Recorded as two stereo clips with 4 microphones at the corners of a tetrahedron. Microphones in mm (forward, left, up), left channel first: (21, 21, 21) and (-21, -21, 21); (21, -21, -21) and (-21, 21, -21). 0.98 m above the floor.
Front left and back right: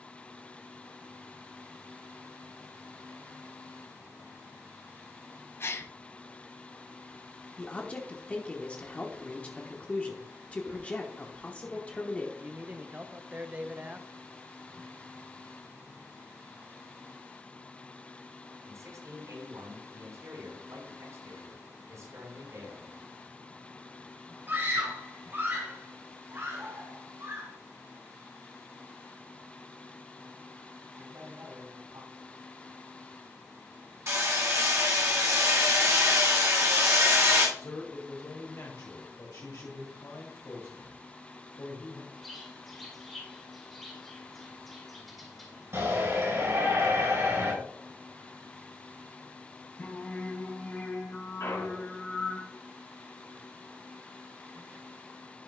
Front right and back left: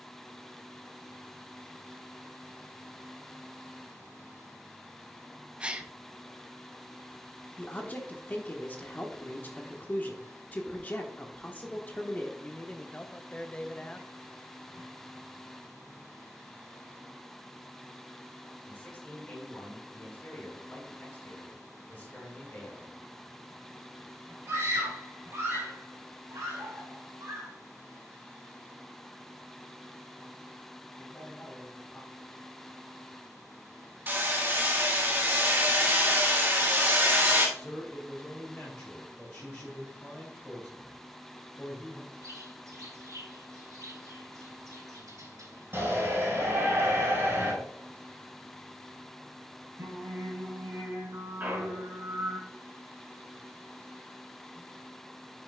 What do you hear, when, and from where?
5.6 s a gasp: 70° left, 0.6 m
7.6 s a man speaking: 10° right, 1.0 m
12.4 s a man speaking: 95° right, 0.5 m
18.6 s a man speaking: 110° right, 4 m
24.5 s a scream: 175° left, 3.5 m
30.9 s a man speaking: 105° right, 4 m
34.1 s hammering: 170° right, 1.7 m
37.6 s a man speaking: 25° left, 2 m
42.1 s a bird: 135° left, 2.5 m
45.7 s a shout: straight behind, 4.5 m
49.8 s singing: 110° left, 2 m
51.4 s a clunk: 75° left, 2.5 m